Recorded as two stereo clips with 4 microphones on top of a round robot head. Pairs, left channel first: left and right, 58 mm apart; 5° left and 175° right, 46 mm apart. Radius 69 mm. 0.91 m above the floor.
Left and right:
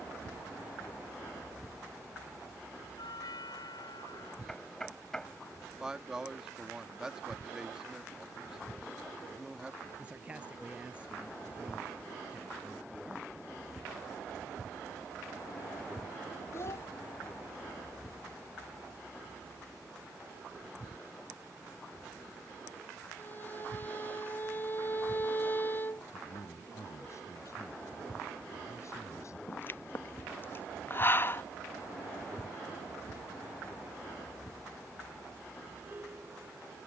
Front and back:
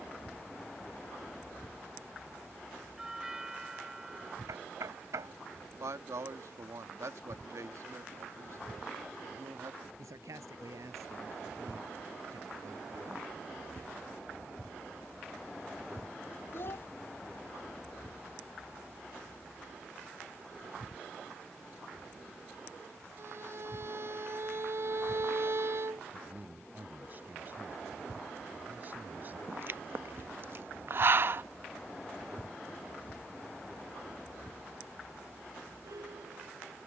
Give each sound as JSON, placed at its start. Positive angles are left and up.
{"t": 3.0, "sound": "a doorbell", "azimuth_deg": 105}
{"t": 4.5, "sound": "knocking", "azimuth_deg": 170}
{"t": 5.8, "sound": "a man speaking", "azimuth_deg": -170}
{"t": 10.0, "sound": "a man speaking", "azimuth_deg": -165}
{"t": 16.5, "sound": "a child speaking", "azimuth_deg": 45}
{"t": 23.2, "sound": "a violin", "azimuth_deg": 150}
{"t": 26.1, "sound": "a man speaking", "azimuth_deg": 135}
{"t": 29.5, "sound": "a pop", "azimuth_deg": 145}
{"t": 35.8, "sound": "a piano", "azimuth_deg": -155}